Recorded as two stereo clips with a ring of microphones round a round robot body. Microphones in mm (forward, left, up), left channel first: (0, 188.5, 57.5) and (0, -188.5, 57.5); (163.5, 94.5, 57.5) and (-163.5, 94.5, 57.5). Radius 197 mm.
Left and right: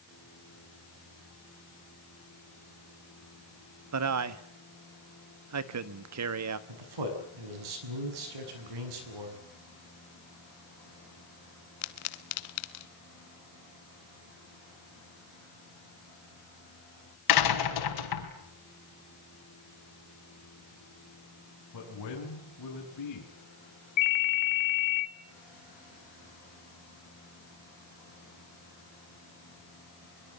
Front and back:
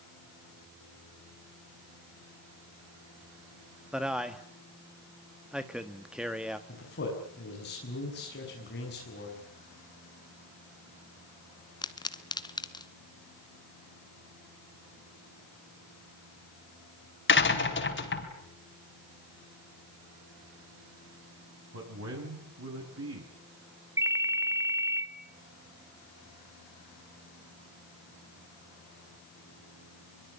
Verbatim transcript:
But I, I couldn't carry out. At the foot, there was a smooth stretch of green sward. But when will it be?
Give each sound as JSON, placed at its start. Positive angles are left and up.
{"t": 3.9, "sound": "a man speaking", "azimuth_deg": -95, "distance_m": 1.5}
{"t": 6.7, "sound": "a man speaking", "azimuth_deg": -65, "distance_m": 7.0}
{"t": 11.8, "sound": "a pop", "azimuth_deg": 80, "distance_m": 1.5}
{"t": 17.3, "sound": "a door slam", "azimuth_deg": 55, "distance_m": 4.5}
{"t": 21.7, "sound": "a man speaking", "azimuth_deg": 135, "distance_m": 6.0}
{"t": 24.0, "sound": "a ringtone", "azimuth_deg": 100, "distance_m": 1.7}